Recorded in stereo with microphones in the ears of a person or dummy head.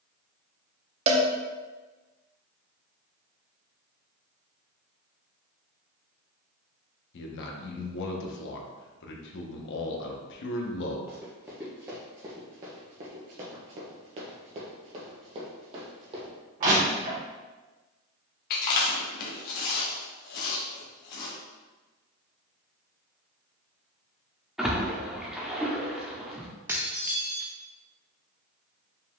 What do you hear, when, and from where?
1.1 s a cowbell: 35° right (ahead or behind), 0.8 m
7.1 s a man speaking: 65° left (ahead or behind), 0.9 m
11.1 s running footsteps: 10° right (ahead or behind), 1.6 m; by 16.3 s 40° right (ahead or behind), 2.5 m
16.6 s crushing: 40° right (ahead or behind), 1.9 m
18.5 s chewing: 55° left (ahead or behind), 1.1 m
24.6 s a splash: centre (ahead or behind), 0.8 m
26.7 s dishes clattering: 10° right (ahead or behind), 0.7 m